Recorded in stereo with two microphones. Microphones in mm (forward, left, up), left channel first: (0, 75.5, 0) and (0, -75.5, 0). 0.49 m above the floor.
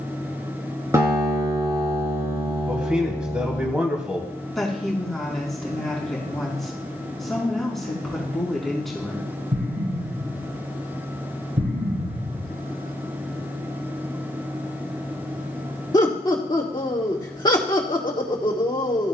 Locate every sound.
0.9 s a guitar: 20° right (ahead or behind), 2.5 m
2.7 s a man speaking: 5° right (ahead or behind), 2.5 m
4.5 s a woman speaking: centre (ahead or behind), 4 m
9.5 s an explosion: 85° right, 3.5 m
15.9 s laughter: 25° left (ahead or behind), 1.5 m